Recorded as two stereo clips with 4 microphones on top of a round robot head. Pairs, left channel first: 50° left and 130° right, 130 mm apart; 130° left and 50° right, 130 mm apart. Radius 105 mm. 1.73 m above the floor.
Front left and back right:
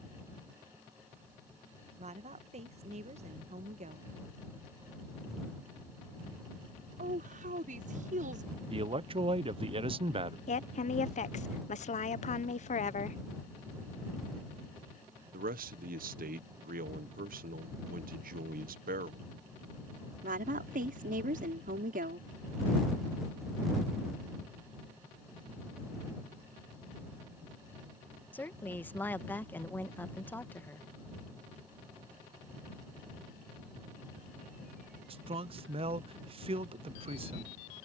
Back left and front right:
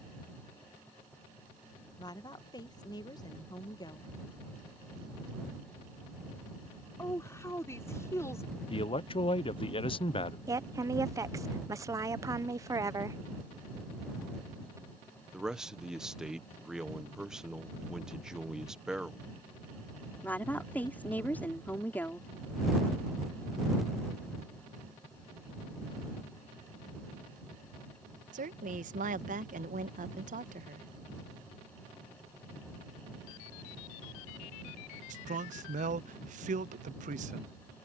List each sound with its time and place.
2.0 s a woman speaking: 170° right
7.0 s a woman speaking: 160° right
8.7 s a man speaking: straight behind
10.5 s a woman speaking: 15° left
15.3 s a man speaking: 135° right
20.2 s a woman speaking: 150° right
28.3 s a woman speaking: 25° right
35.1 s a man speaking: 80° right